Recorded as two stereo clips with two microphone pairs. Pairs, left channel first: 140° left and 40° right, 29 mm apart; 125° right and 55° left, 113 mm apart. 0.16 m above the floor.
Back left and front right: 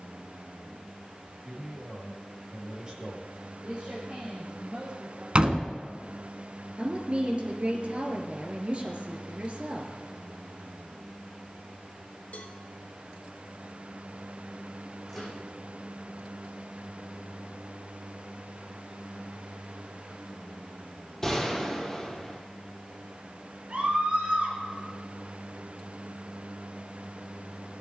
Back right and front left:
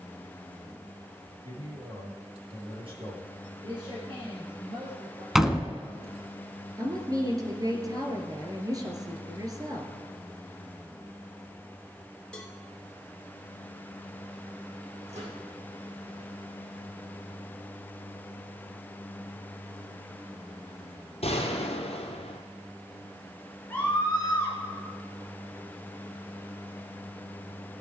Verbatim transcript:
Unlock me into the great tower there, and you shall see for yourself.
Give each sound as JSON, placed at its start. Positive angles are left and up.
{"t": 1.4, "sound": "a man speaking", "azimuth_deg": 20, "distance_m": 4.0}
{"t": 3.6, "sound": "a woman speaking", "azimuth_deg": 20, "distance_m": 3.5}
{"t": 5.3, "sound": "a door slam", "azimuth_deg": -30, "distance_m": 1.0}
{"t": 6.8, "sound": "a woman speaking", "azimuth_deg": 5, "distance_m": 2.5}
{"t": 12.3, "sound": "a cowbell", "azimuth_deg": 155, "distance_m": 1.5}
{"t": 15.1, "sound": "a microwave", "azimuth_deg": 55, "distance_m": 6.0}
{"t": 21.2, "sound": "a gunshot", "azimuth_deg": -145, "distance_m": 2.5}
{"t": 23.7, "sound": "a scream", "azimuth_deg": -60, "distance_m": 2.5}